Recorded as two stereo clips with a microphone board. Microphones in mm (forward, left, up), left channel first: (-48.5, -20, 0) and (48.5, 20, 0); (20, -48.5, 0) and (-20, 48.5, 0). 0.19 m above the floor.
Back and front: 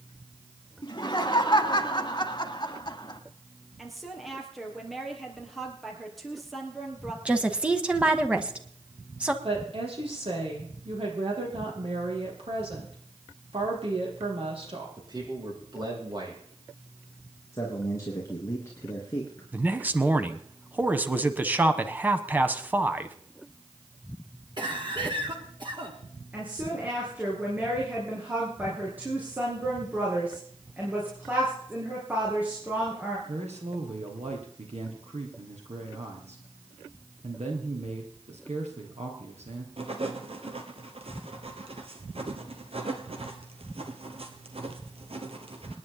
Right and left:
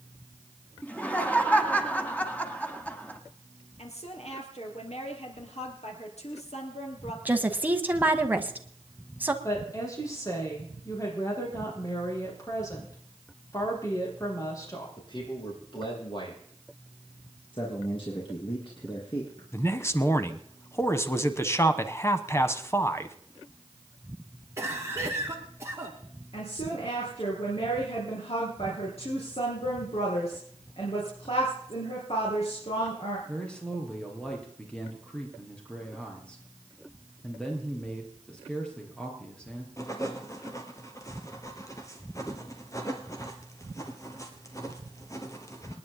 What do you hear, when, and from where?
0.8 s laughter: 135° right, 1.7 m
3.8 s a woman speaking: 65° right, 4 m
7.2 s a woman speaking: 80° left, 1.0 m
9.4 s a woman speaking: 5° right, 6 m
15.0 s a man speaking: 25° right, 7 m
17.5 s a man speaking: 100° right, 2.5 m
19.5 s a man speaking: 35° right, 1.0 m
24.6 s a cough: 55° left, 1.7 m
26.3 s a woman speaking: 50° right, 4 m
33.3 s a man speaking: 15° left, 3.5 m
39.8 s writing: 5° right, 1.9 m